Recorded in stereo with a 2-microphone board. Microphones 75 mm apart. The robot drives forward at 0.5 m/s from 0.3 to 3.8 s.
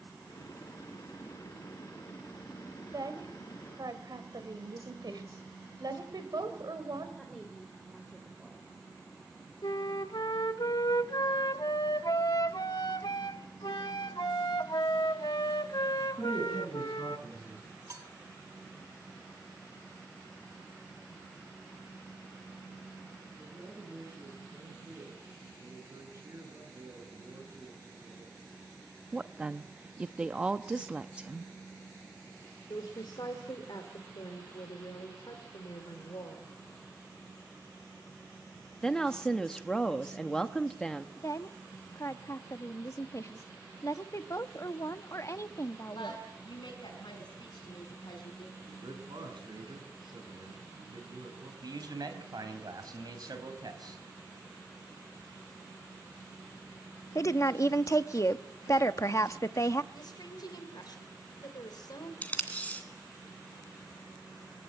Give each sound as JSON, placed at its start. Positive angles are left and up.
{"t": 2.9, "sound": "a woman speaking", "side_deg": -55, "distance_m": 3.0}
{"t": 7.2, "sound": "a woman speaking", "side_deg": 0, "distance_m": 3.0}
{"t": 9.6, "sound": "a flute", "side_deg": 65, "distance_m": 0.8}
{"t": 16.2, "sound": "a man speaking", "side_deg": -25, "distance_m": 9.5}
{"t": 17.9, "sound": "cutlery clinking", "side_deg": -50, "distance_m": 1.2}
{"t": 23.4, "sound": "a man speaking", "side_deg": -40, "distance_m": 9.5}
{"t": 29.1, "sound": "a woman speaking", "side_deg": -15, "distance_m": 0.6}
{"t": 32.7, "sound": "a woman speaking", "side_deg": 70, "distance_m": 2.5}
{"t": 38.8, "sound": "a woman speaking", "side_deg": 10, "distance_m": 1.0}
{"t": 41.2, "sound": "a woman speaking", "side_deg": 40, "distance_m": 0.7}
{"t": 46.0, "sound": "a woman speaking", "side_deg": 85, "distance_m": 6.0}
{"t": 48.6, "sound": "a man speaking", "side_deg": -85, "distance_m": 6.5}
{"t": 51.6, "sound": "a man speaking", "side_deg": -60, "distance_m": 5.0}
{"t": 57.1, "sound": "a woman speaking", "side_deg": 45, "distance_m": 0.7}
{"t": 59.9, "sound": "a woman speaking", "side_deg": 65, "distance_m": 3.0}
{"t": 62.2, "sound": "tape being pulled", "side_deg": 20, "distance_m": 2.5}